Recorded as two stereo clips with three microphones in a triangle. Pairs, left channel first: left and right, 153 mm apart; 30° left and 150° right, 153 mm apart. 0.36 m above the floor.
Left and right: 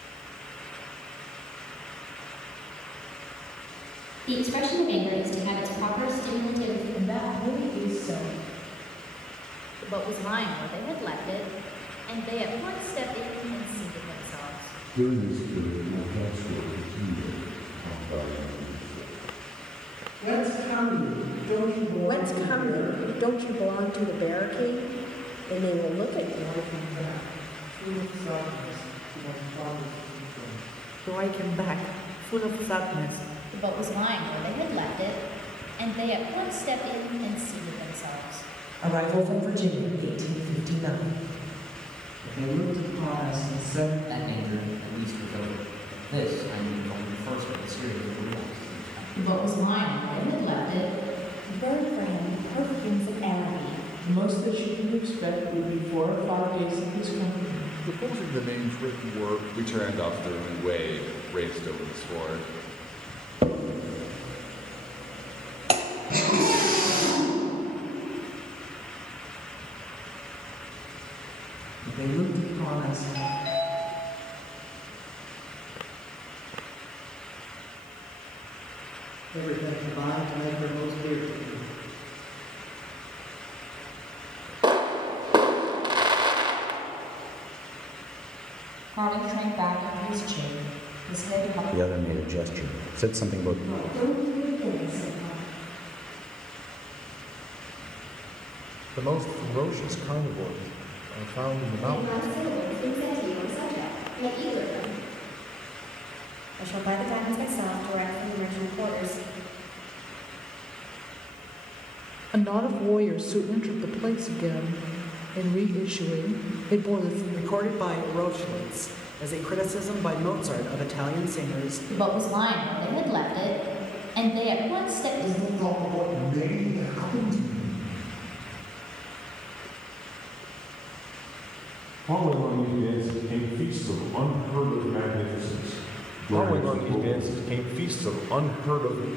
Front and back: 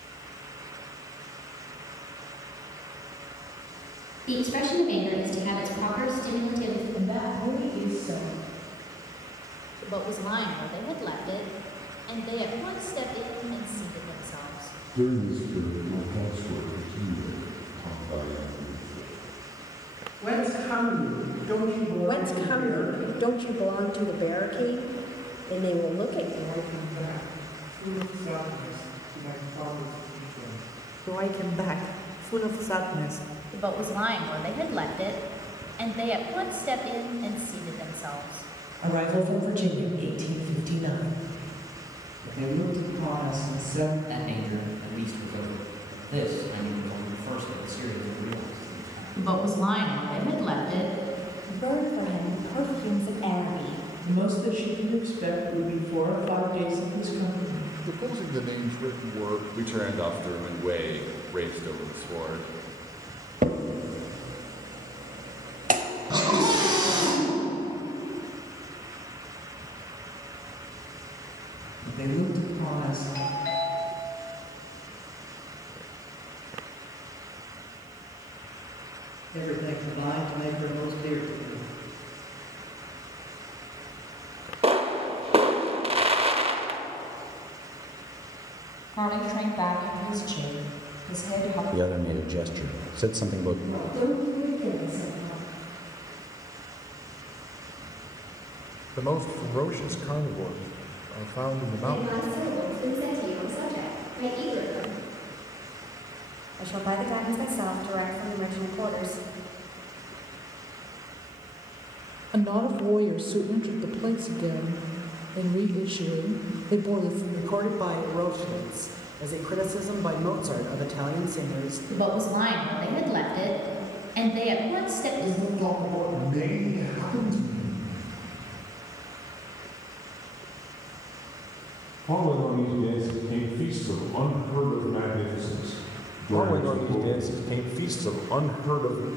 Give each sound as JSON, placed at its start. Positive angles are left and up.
{"t": 4.3, "sound": "a woman speaking", "azimuth_deg": 50, "distance_m": 3.5}
{"t": 7.0, "sound": "a woman speaking", "azimuth_deg": 175, "distance_m": 2.0}
{"t": 9.8, "sound": "a woman speaking", "azimuth_deg": 20, "distance_m": 1.6}
{"t": 14.9, "sound": "a man speaking", "azimuth_deg": -95, "distance_m": 2.0}
{"t": 20.2, "sound": "a woman speaking", "azimuth_deg": 115, "distance_m": 3.0}
{"t": 22.1, "sound": "a woman speaking", "azimuth_deg": 55, "distance_m": 1.3}
{"t": 26.3, "sound": "a man speaking", "azimuth_deg": -155, "distance_m": 5.5}
{"t": 31.1, "sound": "a man speaking", "azimuth_deg": 40, "distance_m": 1.2}
{"t": 33.5, "sound": "a woman speaking", "azimuth_deg": -70, "distance_m": 1.6}
{"t": 38.8, "sound": "a woman speaking", "azimuth_deg": -155, "distance_m": 2.5}
{"t": 42.2, "sound": "a woman speaking", "azimuth_deg": -175, "distance_m": 4.0}
{"t": 44.1, "sound": "a man speaking", "azimuth_deg": -150, "distance_m": 2.5}
{"t": 49.2, "sound": "a woman speaking", "azimuth_deg": 115, "distance_m": 3.0}
{"t": 51.5, "sound": "a woman speaking", "azimuth_deg": 70, "distance_m": 2.0}
{"t": 54.0, "sound": "a woman speaking", "azimuth_deg": -145, "distance_m": 2.5}
{"t": 57.9, "sound": "a man speaking", "azimuth_deg": -145, "distance_m": 1.0}
{"t": 59.5, "sound": "a man speaking", "azimuth_deg": 160, "distance_m": 1.2}
{"t": 63.4, "sound": "a crack", "azimuth_deg": -130, "distance_m": 1.0}
{"t": 66.1, "sound": "a scream", "azimuth_deg": -90, "distance_m": 3.5}
{"t": 71.8, "sound": "a woman speaking", "azimuth_deg": 15, "distance_m": 3.5}
{"t": 73.2, "sound": "a doorbell", "azimuth_deg": -40, "distance_m": 4.5}
{"t": 79.3, "sound": "a man speaking", "azimuth_deg": 25, "distance_m": 3.5}
{"t": 84.6, "sound": "a pop", "azimuth_deg": -135, "distance_m": 0.8}
{"t": 88.9, "sound": "a woman speaking", "azimuth_deg": -30, "distance_m": 2.5}
{"t": 91.7, "sound": "a man speaking", "azimuth_deg": -140, "distance_m": 0.9}
{"t": 93.7, "sound": "a woman speaking", "azimuth_deg": 175, "distance_m": 3.0}
{"t": 99.0, "sound": "a man speaking", "azimuth_deg": -35, "distance_m": 1.0}
{"t": 101.8, "sound": "a woman speaking", "azimuth_deg": 150, "distance_m": 5.5}
{"t": 106.6, "sound": "a woman speaking", "azimuth_deg": -100, "distance_m": 1.9}
{"t": 112.3, "sound": "a woman speaking", "azimuth_deg": -170, "distance_m": 1.0}
{"t": 117.3, "sound": "a man speaking", "azimuth_deg": 175, "distance_m": 1.2}
{"t": 121.9, "sound": "a woman speaking", "azimuth_deg": -145, "distance_m": 2.5}
{"t": 125.2, "sound": "a man speaking", "azimuth_deg": -155, "distance_m": 4.0}
{"t": 132.1, "sound": "a man speaking", "azimuth_deg": -15, "distance_m": 2.0}
{"t": 136.3, "sound": "a man speaking", "azimuth_deg": -15, "distance_m": 1.0}